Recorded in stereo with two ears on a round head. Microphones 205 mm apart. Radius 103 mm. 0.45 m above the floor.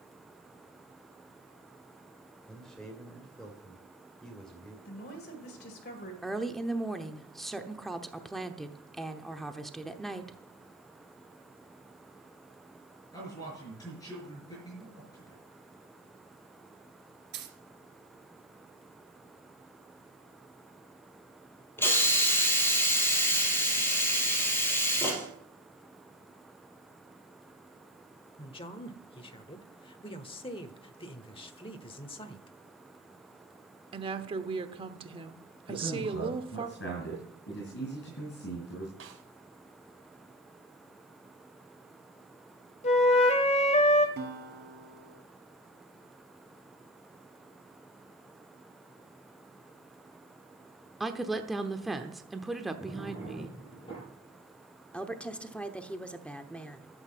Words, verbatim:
Unshaven and filthy, he was weak. The noise of this discovery. Early in the morning, certain crops are planted and are harvested at night. I was watching two children picking up. John, he shouted, we are saved. The English fleet is in sight. And after we are come to him, I see a little far. Once founded, it is easy to conceive the res- I could let down the fence and put it up behind me. Albert testified that he was a bad man.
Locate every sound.
2.5 s a man speaking: 5° left (ahead or behind), 2 m
4.8 s a woman speaking: 45° left (ahead or behind), 2 m
6.2 s a woman speaking: centre (ahead or behind), 0.8 m
13.1 s a man speaking: 15° left (ahead or behind), 6 m
17.3 s a dropped coin: 55° right (ahead or behind), 2.5 m
21.8 s a hiss: 10° left (ahead or behind), 2.5 m
28.4 s a man speaking: 25° left (ahead or behind), 1.0 m
33.9 s a woman speaking: 25° right (ahead or behind), 1.0 m
35.7 s a man speaking: 55° left (ahead or behind), 5 m
39.0 s a snare drum: 70° right (ahead or behind), 3 m
42.8 s a flute: 30° left (ahead or behind), 1.3 m
44.2 s a guitar: 50° right (ahead or behind), 2.5 m
51.0 s a woman speaking: centre (ahead or behind), 0.7 m
52.8 s a drawer: 25° left (ahead or behind), 8.5 m
54.9 s a woman speaking: 5° left (ahead or behind), 0.8 m